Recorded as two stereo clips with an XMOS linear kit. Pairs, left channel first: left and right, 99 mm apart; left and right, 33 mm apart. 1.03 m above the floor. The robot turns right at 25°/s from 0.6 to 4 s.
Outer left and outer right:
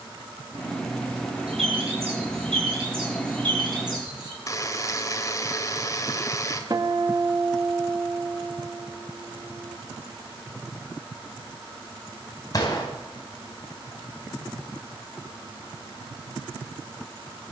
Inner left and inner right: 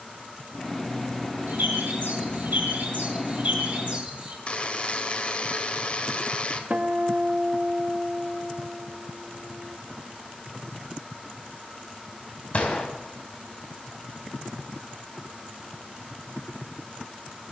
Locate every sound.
1.5 s a bird: 105° right, 6.5 m; by 4.4 s 40° right, 6.5 m
4.5 s a buzzer: 35° left (ahead or behind), 1.8 m
6.7 s a guitar: 40° right (ahead or behind), 1.2 m
12.5 s a gunshot: 35° left (ahead or behind), 4 m